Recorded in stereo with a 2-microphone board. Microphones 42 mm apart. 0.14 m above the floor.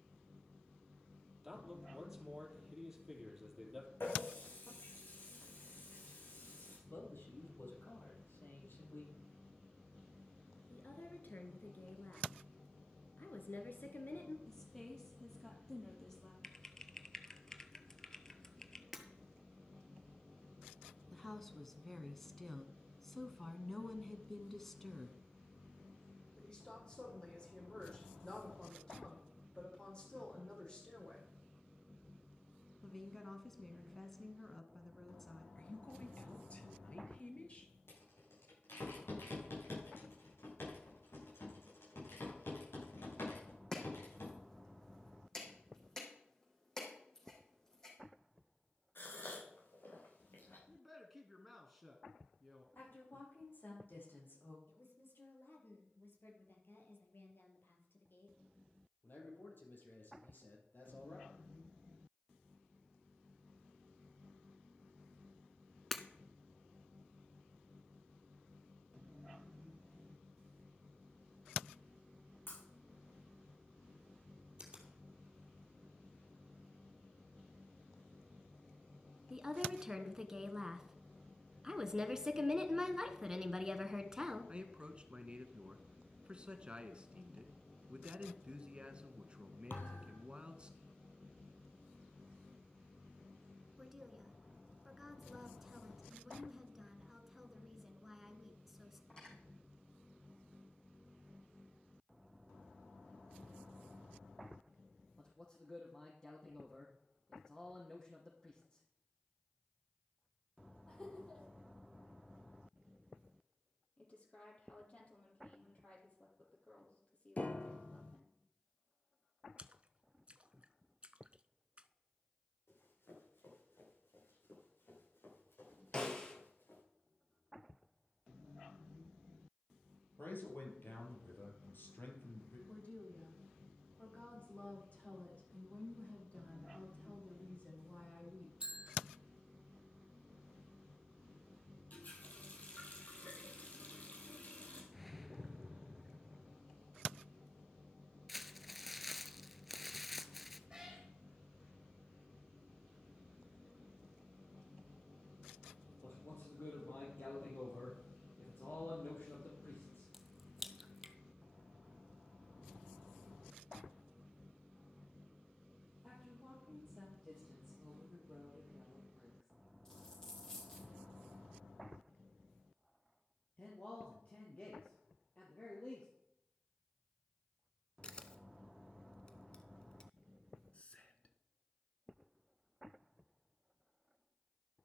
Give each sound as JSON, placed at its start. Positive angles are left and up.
{"t": 1.4, "sound": "a man speaking", "side_deg": -5, "distance_m": 3.5}
{"t": 4.0, "sound": "a running tap", "side_deg": 80, "distance_m": 7.0}
{"t": 6.9, "sound": "a man speaking", "side_deg": 70, "distance_m": 5.0}
{"t": 10.7, "sound": "a woman speaking", "side_deg": 55, "distance_m": 1.7}
{"t": 14.5, "sound": "a woman speaking", "side_deg": 10, "distance_m": 5.0}
{"t": 16.4, "sound": "typing on a keyboard", "side_deg": 15, "distance_m": 1.0}
{"t": 18.9, "sound": "breaking glass", "side_deg": -5, "distance_m": 1.7}
{"t": 21.1, "sound": "a woman speaking", "side_deg": 5, "distance_m": 1.2}
{"t": 26.4, "sound": "a woman speaking", "side_deg": 20, "distance_m": 7.0}
{"t": 32.8, "sound": "a woman speaking", "side_deg": 5, "distance_m": 1.3}
{"t": 35.5, "sound": "a woman speaking", "side_deg": 35, "distance_m": 2.5}
{"t": 37.9, "sound": "a rattle", "side_deg": 75, "distance_m": 8.5}
{"t": 43.7, "sound": "chopping", "side_deg": 15, "distance_m": 4.0}
{"t": 49.0, "sound": "a gasp", "side_deg": 60, "distance_m": 6.5}
{"t": 50.7, "sound": "a man speaking", "side_deg": 0, "distance_m": 1.3}
{"t": 52.8, "sound": "a woman speaking", "side_deg": 60, "distance_m": 7.5}
{"t": 54.7, "sound": "a woman speaking", "side_deg": 65, "distance_m": 3.5}
{"t": 59.0, "sound": "a man speaking", "side_deg": 55, "distance_m": 4.5}
{"t": 65.9, "sound": "breaking glass", "side_deg": 5, "distance_m": 0.9}
{"t": 72.5, "sound": "breaking glass", "side_deg": 55, "distance_m": 6.5}
{"t": 74.6, "sound": "a finger snap", "side_deg": -25, "distance_m": 2.5}
{"t": 79.3, "sound": "a woman speaking", "side_deg": -15, "distance_m": 1.2}
{"t": 84.5, "sound": "a man speaking", "side_deg": -30, "distance_m": 1.3}
{"t": 89.7, "sound": "a thud", "side_deg": 60, "distance_m": 2.0}
{"t": 93.8, "sound": "a woman speaking", "side_deg": -5, "distance_m": 1.7}
{"t": 99.1, "sound": "cutlery clinking", "side_deg": 25, "distance_m": 4.0}
{"t": 105.2, "sound": "a man speaking", "side_deg": 20, "distance_m": 4.5}
{"t": 110.9, "sound": "laughter", "side_deg": 20, "distance_m": 6.0}
{"t": 114.0, "sound": "a woman speaking", "side_deg": 35, "distance_m": 5.0}
{"t": 117.4, "sound": "a piano", "side_deg": 40, "distance_m": 0.9}
{"t": 119.6, "sound": "a splash", "side_deg": -35, "distance_m": 0.6}
{"t": 122.7, "sound": "running footsteps", "side_deg": 85, "distance_m": 8.5}
{"t": 125.9, "sound": "a snare drum", "side_deg": 25, "distance_m": 2.5}
{"t": 130.2, "sound": "a man speaking", "side_deg": 60, "distance_m": 4.0}
{"t": 132.7, "sound": "a woman speaking", "side_deg": 35, "distance_m": 7.0}
{"t": 138.6, "sound": "a bell", "side_deg": -20, "distance_m": 2.5}
{"t": 141.9, "sound": "a running tap", "side_deg": 40, "distance_m": 3.5}
{"t": 144.9, "sound": "a whoosh", "side_deg": -5, "distance_m": 1.0}
{"t": 148.3, "sound": "crumpling", "side_deg": 0, "distance_m": 0.8}
{"t": 150.7, "sound": "a cat meowing", "side_deg": -15, "distance_m": 4.5}
{"t": 156.0, "sound": "a man speaking", "side_deg": 65, "distance_m": 3.5}
{"t": 160.1, "sound": "a crack", "side_deg": -5, "distance_m": 0.9}
{"t": 166.0, "sound": "a woman speaking", "side_deg": 5, "distance_m": 4.5}
{"t": 169.8, "sound": "a dropped coin", "side_deg": 15, "distance_m": 5.5}
{"t": 173.6, "sound": "a man speaking", "side_deg": 35, "distance_m": 3.0}
{"t": 178.0, "sound": "a camera shutter", "side_deg": 25, "distance_m": 0.9}
{"t": 180.7, "sound": "whispering", "side_deg": 35, "distance_m": 1.4}